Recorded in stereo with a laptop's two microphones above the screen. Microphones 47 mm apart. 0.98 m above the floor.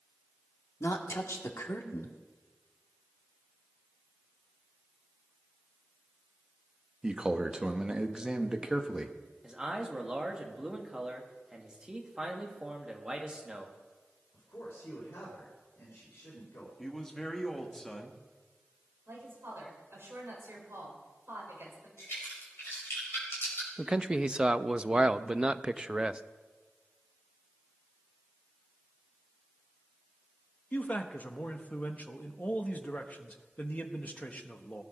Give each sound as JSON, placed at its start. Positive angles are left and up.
{"t": 0.8, "sound": "a woman speaking", "side_deg": 70, "distance_m": 2.0}
{"t": 7.0, "sound": "a man speaking", "side_deg": -15, "distance_m": 1.0}
{"t": 9.4, "sound": "a man speaking", "side_deg": -15, "distance_m": 1.6}
{"t": 14.3, "sound": "a man speaking", "side_deg": 50, "distance_m": 3.0}
{"t": 16.8, "sound": "a man speaking", "side_deg": 15, "distance_m": 1.4}
{"t": 19.1, "sound": "a woman speaking", "side_deg": -50, "distance_m": 4.5}
{"t": 22.0, "sound": "a crack", "side_deg": 45, "distance_m": 5.5}
{"t": 23.8, "sound": "a man speaking", "side_deg": -20, "distance_m": 0.6}
{"t": 30.7, "sound": "a man speaking", "side_deg": 30, "distance_m": 1.0}